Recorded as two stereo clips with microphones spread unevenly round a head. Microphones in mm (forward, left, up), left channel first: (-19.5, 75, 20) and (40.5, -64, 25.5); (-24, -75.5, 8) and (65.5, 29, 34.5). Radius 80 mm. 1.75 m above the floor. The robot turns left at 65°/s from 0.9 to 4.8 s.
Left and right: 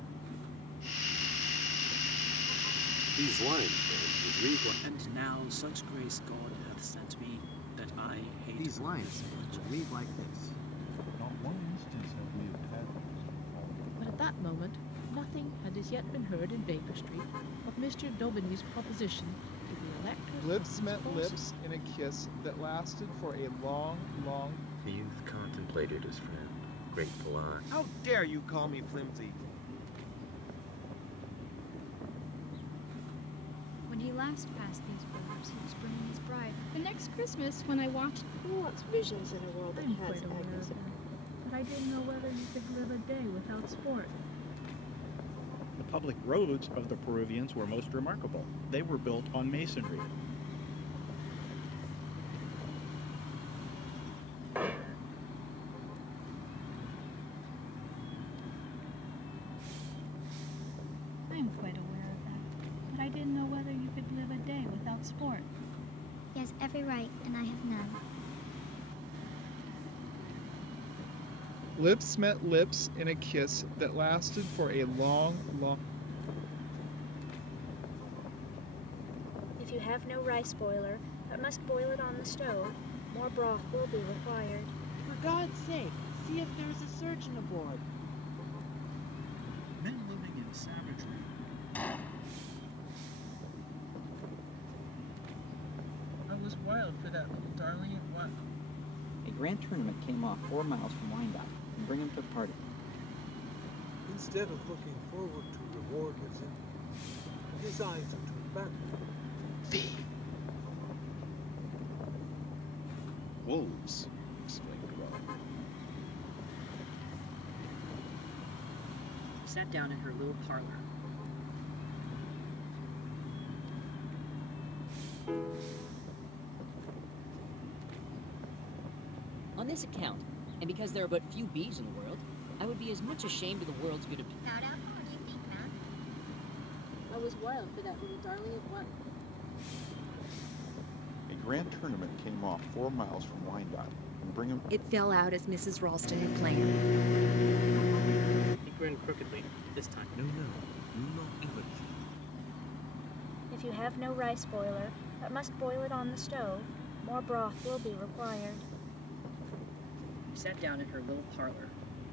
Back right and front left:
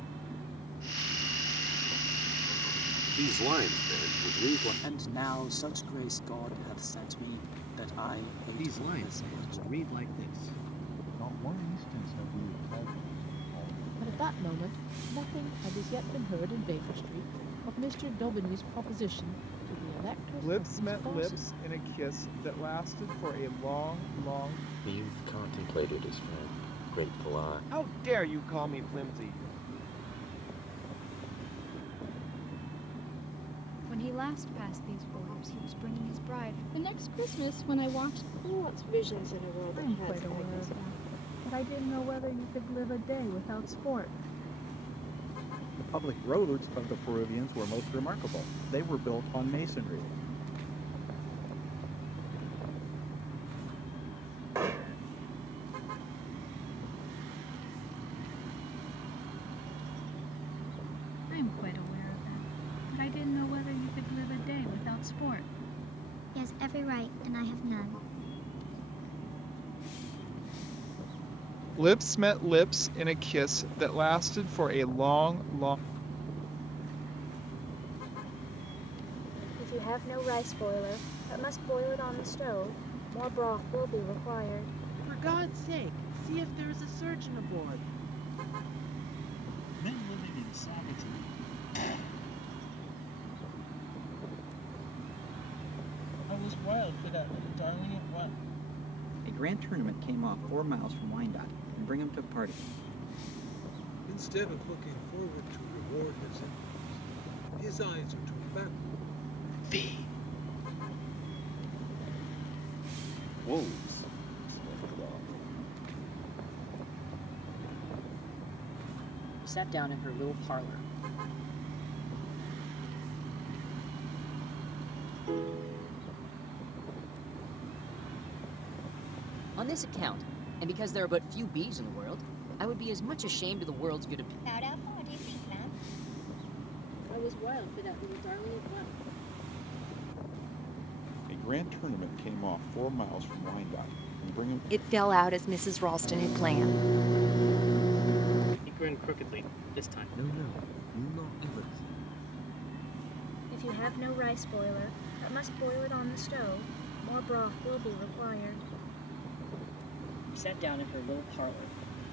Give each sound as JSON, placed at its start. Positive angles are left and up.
{"t": 3.2, "sound": "a man speaking", "azimuth_deg": 15}
{"t": 4.8, "sound": "a woman speaking", "azimuth_deg": -65}
{"t": 8.6, "sound": "a man speaking", "azimuth_deg": -175}
{"t": 11.2, "sound": "a man speaking", "azimuth_deg": 160}
{"t": 14.0, "sound": "a woman speaking", "azimuth_deg": 105}
{"t": 20.4, "sound": "a woman speaking", "azimuth_deg": 150}
{"t": 24.9, "sound": "a man speaking", "azimuth_deg": -75}
{"t": 27.7, "sound": "a man speaking", "azimuth_deg": 130}
{"t": 33.9, "sound": "a woman speaking", "azimuth_deg": 135}
{"t": 36.7, "sound": "a woman speaking", "azimuth_deg": 165}
{"t": 38.4, "sound": "a woman speaking", "azimuth_deg": 170}
{"t": 39.8, "sound": "a woman speaking", "azimuth_deg": -60}
{"t": 45.8, "sound": "a man speaking", "azimuth_deg": 155}
{"t": 54.5, "sound": "hammering", "azimuth_deg": 5}
{"t": 61.3, "sound": "a woman speaking", "azimuth_deg": -115}
{"t": 66.3, "sound": "a woman speaking", "azimuth_deg": 75}
{"t": 71.8, "sound": "a woman speaking", "azimuth_deg": -35}
{"t": 79.6, "sound": "a woman speaking", "azimuth_deg": 155}
{"t": 85.1, "sound": "a woman speaking", "azimuth_deg": 65}
{"t": 89.8, "sound": "a man speaking", "azimuth_deg": -90}
{"t": 91.8, "sound": "a gunshot", "azimuth_deg": -165}
{"t": 96.3, "sound": "a woman speaking", "azimuth_deg": -90}
{"t": 99.2, "sound": "a man speaking", "azimuth_deg": 60}
{"t": 104.1, "sound": "a man speaking", "azimuth_deg": -140}
{"t": 109.6, "sound": "whispering", "azimuth_deg": -175}
{"t": 113.5, "sound": "a man speaking", "azimuth_deg": 145}
{"t": 119.4, "sound": "a man speaking", "azimuth_deg": -65}
{"t": 125.3, "sound": "a piano", "azimuth_deg": 15}
{"t": 129.6, "sound": "a man speaking", "azimuth_deg": -15}
{"t": 134.4, "sound": "a woman speaking", "azimuth_deg": -90}
{"t": 137.1, "sound": "a woman speaking", "azimuth_deg": 180}
{"t": 141.3, "sound": "a man speaking", "azimuth_deg": 175}
{"t": 144.7, "sound": "a woman speaking", "azimuth_deg": -45}
{"t": 146.0, "sound": "a microwave", "azimuth_deg": 160}
{"t": 148.7, "sound": "a man speaking", "azimuth_deg": -105}
{"t": 150.2, "sound": "a man speaking", "azimuth_deg": 165}
{"t": 153.5, "sound": "a woman speaking", "azimuth_deg": -155}
{"t": 160.3, "sound": "a man speaking", "azimuth_deg": -90}